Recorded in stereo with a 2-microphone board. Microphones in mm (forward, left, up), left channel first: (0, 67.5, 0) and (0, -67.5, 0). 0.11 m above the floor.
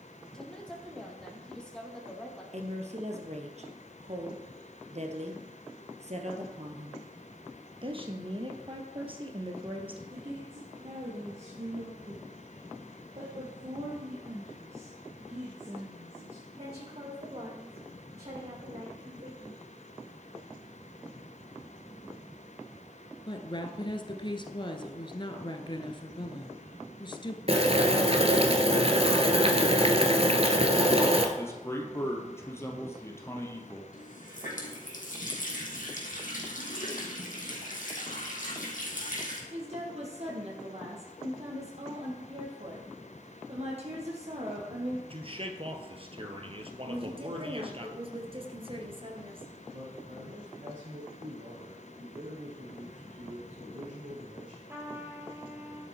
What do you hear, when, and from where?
0.3 s a woman speaking: 5° left (ahead or behind), 3.5 m
2.5 s a woman speaking: 55° right (ahead or behind), 2 m
7.8 s a woman speaking: 40° right (ahead or behind), 2 m
10.1 s a woman speaking: 45° right (ahead or behind), 3.5 m
16.6 s a woman speaking: 50° right (ahead or behind), 7 m
23.3 s a woman speaking: 35° left (ahead or behind), 1.4 m
27.5 s boiling: 45° right (ahead or behind), 1.5 m
31.4 s a man speaking: 20° left (ahead or behind), 2.5 m
33.9 s a running tap: 75° left (ahead or behind), 3 m
39.5 s a woman speaking: 50° right (ahead or behind), 4 m
45.1 s a man speaking: 40° right (ahead or behind), 1.9 m
46.9 s a woman speaking: 40° right (ahead or behind), 2 m
49.7 s a man speaking: 70° right (ahead or behind), 6 m
54.7 s a trumpet: 20° right (ahead or behind), 2.5 m